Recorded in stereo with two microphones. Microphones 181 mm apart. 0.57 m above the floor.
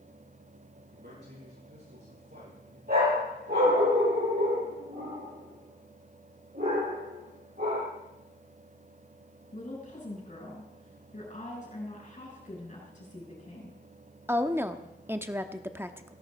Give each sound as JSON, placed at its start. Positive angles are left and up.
{"t": 0.9, "sound": "a man speaking", "side_deg": -65, "distance_m": 9.0}
{"t": 2.9, "sound": "a dog barking", "side_deg": -60, "distance_m": 8.0}
{"t": 9.5, "sound": "a woman speaking", "side_deg": 40, "distance_m": 6.0}
{"t": 14.3, "sound": "a woman speaking", "side_deg": -10, "distance_m": 0.7}